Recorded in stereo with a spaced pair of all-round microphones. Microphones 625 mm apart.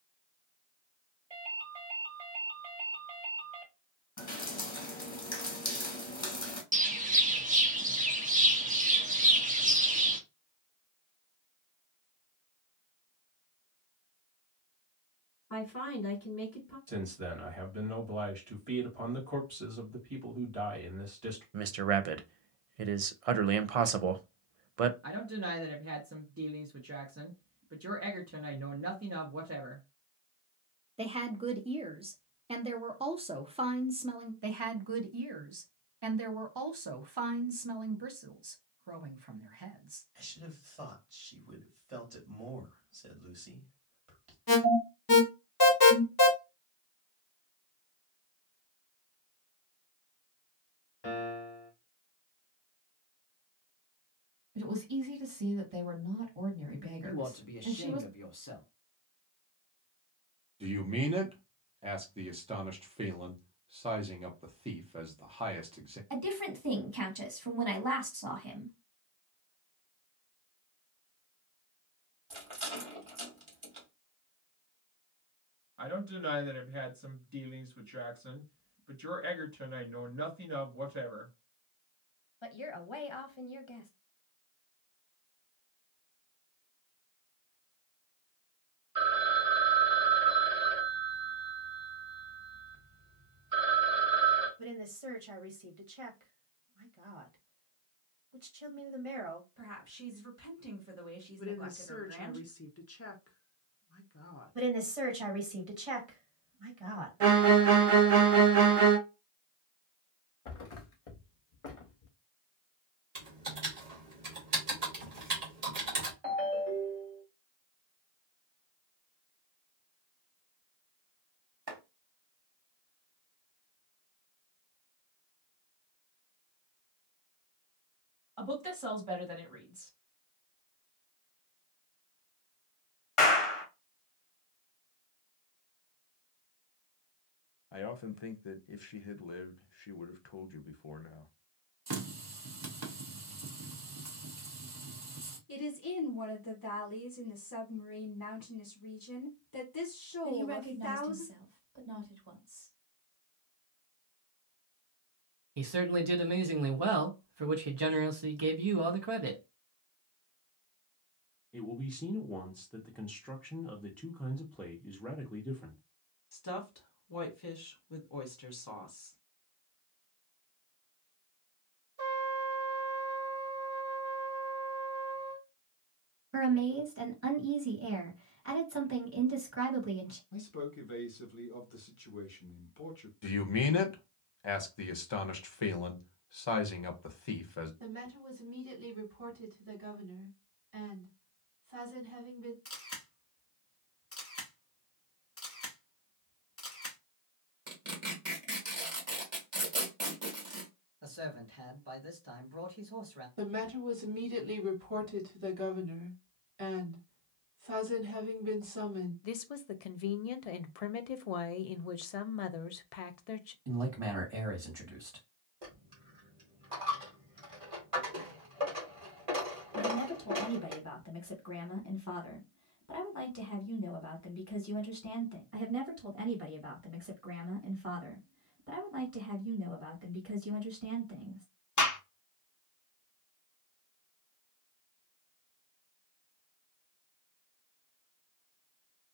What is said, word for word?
I find I can make it pop. Since then, I have been obliged to feed upon the corpses of the people who die in this district. Mister Rapid, it is utterly impossible. But I don't deny that I've had some dealings with Jackson, but your Egerton I know nothing of whatever. They had good ears, and there were also fine-smelling. They had good ears, and there were also fine-smelling bristles growing from their heads. I should have thought she would have felt it more, said Lucy. It was easy to see that they were not ordinary beggars. You ought to be ashamed was... of yourself. Do you mean it? Asked the astonished Phelan, sizing up the thief as the highest executive. A different thing, Countess, from when I last saw him. I don't deny that I've had some dealings with Jackson, but your Egerton I know nothing of whatever. But you're a way off in your guess. But in this search, I received a check. My God. Which chilled me to the marrow. Perhaps she's repenting for the way she's but neglected her grandchildren. But in this search, I received a check. My God. But in this search, I received a check. My God. A book that sells better than it reads. I often think that if she had lived, she would have told you before now. It is in one of the valleys in the submarine mountainous region that this shoal he recognized thousand... himself, but not at once. He certainly did amazingly well, for which he generously gave you all the credit. It will be seen at once that the construction of the two kinds of plate is radically different. Stuffed whitefish with oyster sauce. Her amazed and uneasy air added something indescribably ench- I spoke evasively of the situation in Portugal. Do you mean it? Asked the astonished Phelan, sizing up the thief as... The matter was immediately reported to the governor, and, Fazan having been... The servant had, by this time, brought his horse round. The matter was immediately reported to the governor, and, Fazan having been summoned... This was the convenient and primitive way in which some mothers packed their... Ch- in like manner, air is introduced. I never told anybody about them except Grandma and Father. But I would like to have you know about them because you understand things. I have never told anybody about them except Grandma and Father. But I would like to have you know about them because you understand things.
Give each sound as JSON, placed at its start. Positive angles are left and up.
{"t": 1.3, "sound": "a ringtone", "side_deg": -65, "distance_m": 1.5}
{"t": 4.2, "sound": "dripping", "side_deg": 45, "distance_m": 1.2}
{"t": 6.7, "sound": "a bird", "side_deg": -15, "distance_m": 0.6}
{"t": 15.5, "sound": "a woman speaking", "side_deg": 30, "distance_m": 1.2}
{"t": 16.9, "sound": "a man speaking", "side_deg": -60, "distance_m": 1.6}
{"t": 21.5, "sound": "a man speaking", "side_deg": -65, "distance_m": 0.5}
{"t": 25.0, "sound": "a woman speaking", "side_deg": -25, "distance_m": 0.6}
{"t": 31.0, "sound": "a woman speaking", "side_deg": -10, "distance_m": 0.6}
{"t": 34.4, "sound": "a woman speaking", "side_deg": -40, "distance_m": 0.7}
{"t": 40.1, "sound": "a man speaking", "side_deg": -55, "distance_m": 1.6}
{"t": 44.5, "sound": "an alarm", "side_deg": 35, "distance_m": 0.8}
{"t": 51.0, "sound": "a piano", "side_deg": 45, "distance_m": 1.0}
{"t": 54.5, "sound": "a woman speaking", "side_deg": -60, "distance_m": 1.6}
{"t": 57.0, "sound": "a man speaking", "side_deg": 30, "distance_m": 0.7}
{"t": 60.6, "sound": "a man speaking", "side_deg": -10, "distance_m": 0.7}
{"t": 66.1, "sound": "a woman speaking", "side_deg": -35, "distance_m": 1.2}
{"t": 72.3, "sound": "a rattle", "side_deg": -50, "distance_m": 1.3}
{"t": 75.8, "sound": "a woman speaking", "side_deg": -30, "distance_m": 1.2}
{"t": 82.4, "sound": "a woman speaking", "side_deg": 45, "distance_m": 0.8}
{"t": 89.0, "sound": "a phone ringing", "side_deg": -55, "distance_m": 1.5}
{"t": 94.6, "sound": "a woman speaking", "side_deg": -55, "distance_m": 1.0}
{"t": 99.6, "sound": "a woman speaking", "side_deg": -45, "distance_m": 1.4}
{"t": 101.4, "sound": "a woman speaking", "side_deg": 25, "distance_m": 0.5}
{"t": 104.5, "sound": "a woman speaking", "side_deg": -60, "distance_m": 1.6}
{"t": 107.2, "sound": "a violin", "side_deg": -55, "distance_m": 0.7}
{"t": 110.5, "sound": "a thud", "side_deg": 65, "distance_m": 0.8}
{"t": 113.2, "sound": "typing on a keyboard", "side_deg": -80, "distance_m": 1.2}
{"t": 116.2, "sound": "a ringtone", "side_deg": -60, "distance_m": 1.4}
{"t": 121.7, "sound": "chopping", "side_deg": -40, "distance_m": 0.8}
{"t": 128.4, "sound": "a woman speaking", "side_deg": -55, "distance_m": 1.7}
{"t": 133.2, "sound": "a clap", "side_deg": 55, "distance_m": 0.8}
{"t": 137.7, "sound": "a man speaking", "side_deg": 45, "distance_m": 0.5}
{"t": 141.9, "sound": "a running tap", "side_deg": -40, "distance_m": 0.6}
{"t": 145.5, "sound": "a woman speaking", "side_deg": 35, "distance_m": 0.6}
{"t": 150.2, "sound": "a woman speaking", "side_deg": -45, "distance_m": 1.5}
{"t": 155.6, "sound": "a man speaking", "side_deg": -45, "distance_m": 0.6}
{"t": 161.5, "sound": "a man speaking", "side_deg": 0, "distance_m": 0.6}
{"t": 166.3, "sound": "a woman speaking", "side_deg": 40, "distance_m": 0.7}
{"t": 172.0, "sound": "a trumpet", "side_deg": -50, "distance_m": 1.2}
{"t": 176.3, "sound": "a woman speaking", "side_deg": -25, "distance_m": 1.1}
{"t": 180.3, "sound": "a man speaking", "side_deg": 50, "distance_m": 1.1}
{"t": 183.2, "sound": "a man speaking", "side_deg": 45, "distance_m": 0.6}
{"t": 187.8, "sound": "a woman speaking", "side_deg": -65, "distance_m": 1.6}
{"t": 192.7, "sound": "a camera shutter", "side_deg": 25, "distance_m": 0.7}
{"t": 197.7, "sound": "tearing paper", "side_deg": -50, "distance_m": 1.4}
{"t": 201.0, "sound": "a man speaking", "side_deg": -40, "distance_m": 1.3}
{"t": 203.4, "sound": "a woman speaking", "side_deg": -60, "distance_m": 1.1}
{"t": 209.2, "sound": "a woman speaking", "side_deg": 70, "distance_m": 0.5}
{"t": 213.7, "sound": "a man speaking", "side_deg": -60, "distance_m": 1.6}
{"t": 215.6, "sound": "a dropped coin", "side_deg": -60, "distance_m": 1.3}
{"t": 219.7, "sound": "a woman speaking", "side_deg": 25, "distance_m": 1.1}
{"t": 225.5, "sound": "a woman speaking", "side_deg": -60, "distance_m": 1.7}
{"t": 231.8, "sound": "a gunshot", "side_deg": 30, "distance_m": 0.6}